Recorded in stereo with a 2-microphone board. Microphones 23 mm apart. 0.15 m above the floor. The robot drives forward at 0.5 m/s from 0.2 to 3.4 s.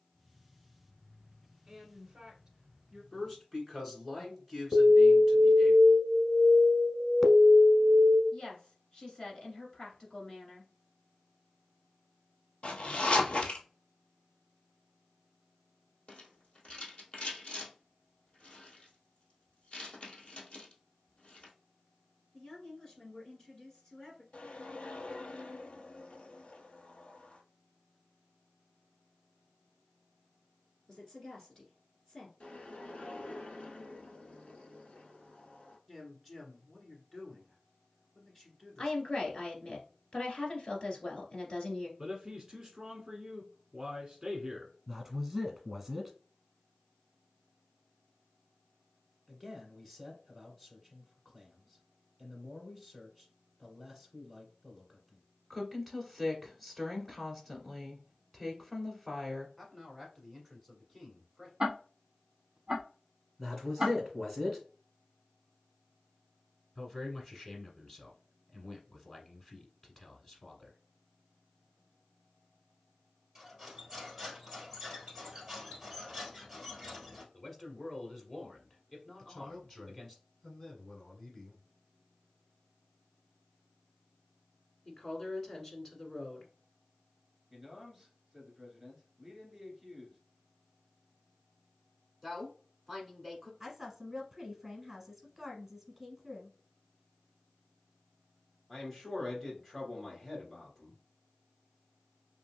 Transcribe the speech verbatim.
First, because light gives a name to the air. Yes, she said in her practical manner. The young Englishmen were introduced to every... Was it sagacity? Sen. Jim, Jim, what are you doing? What makes you do this? I am gray, I admit, but I haven't felt as well in a dozen years. But if he's too strong for you, why, stay here. That was it, was it? Again, we set about searching for clams, and the more we searched, the less we liked the look of them. Cook until thick, stirring constantly. Take from the fire. Half an hour after the entrance of the king, fresh... That was it, was it? Felt very much ashamed of himself, and went with lagging feet to tell his father. The Western world is warned, if not the armed, drank, against... and then went on eating. He called her attention to the road. In arms, said the president. Lead in the accused. So, finding they could... I saw some real pretty frame houses with gardens as we came through. I am sure I did trouble my head about them.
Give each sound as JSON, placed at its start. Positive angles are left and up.
{"t": 1.7, "sound": "a woman speaking", "side_deg": -10, "distance_m": 1.3}
{"t": 3.1, "sound": "a man speaking", "side_deg": 10, "distance_m": 1.8}
{"t": 4.7, "sound": "an alarm", "side_deg": 0, "distance_m": 0.9}
{"t": 8.3, "sound": "a woman speaking", "side_deg": 40, "distance_m": 1.8}
{"t": 12.6, "sound": "a zipper", "side_deg": 65, "distance_m": 0.9}
{"t": 16.1, "sound": "a rattle", "side_deg": 55, "distance_m": 1.6}
{"t": 22.3, "sound": "a woman speaking", "side_deg": 30, "distance_m": 1.8}
{"t": 24.3, "sound": "a whoosh", "side_deg": 80, "distance_m": 0.7}
{"t": 30.9, "sound": "a woman speaking", "side_deg": 30, "distance_m": 1.9}
{"t": 32.4, "sound": "a whoosh", "side_deg": 65, "distance_m": 1.3}
{"t": 35.9, "sound": "a man speaking", "side_deg": 10, "distance_m": 1.7}
{"t": 38.8, "sound": "a woman speaking", "side_deg": 45, "distance_m": 1.6}
{"t": 42.0, "sound": "a man speaking", "side_deg": -25, "distance_m": 1.3}
{"t": 44.9, "sound": "a man speaking", "side_deg": -10, "distance_m": 1.1}
{"t": 49.3, "sound": "a man speaking", "side_deg": 5, "distance_m": 1.4}
{"t": 55.5, "sound": "a woman speaking", "side_deg": 5, "distance_m": 1.2}
{"t": 59.6, "sound": "a man speaking", "side_deg": 10, "distance_m": 1.0}
{"t": 61.6, "sound": "ticking", "side_deg": -45, "distance_m": 0.8}
{"t": 63.4, "sound": "a man speaking", "side_deg": 10, "distance_m": 1.8}
{"t": 66.8, "sound": "a man speaking", "side_deg": 25, "distance_m": 1.2}
{"t": 73.3, "sound": "cutlery clinking", "side_deg": -10, "distance_m": 2.0}
{"t": 77.3, "sound": "a man speaking", "side_deg": 15, "distance_m": 1.0}
{"t": 79.2, "sound": "a man speaking", "side_deg": 25, "distance_m": 1.3}
{"t": 84.8, "sound": "a woman speaking", "side_deg": 25, "distance_m": 1.3}
{"t": 87.5, "sound": "a man speaking", "side_deg": -10, "distance_m": 1.9}
{"t": 92.2, "sound": "a woman speaking", "side_deg": 0, "distance_m": 1.3}
{"t": 93.6, "sound": "a woman speaking", "side_deg": -5, "distance_m": 1.1}
{"t": 98.7, "sound": "a man speaking", "side_deg": 5, "distance_m": 1.9}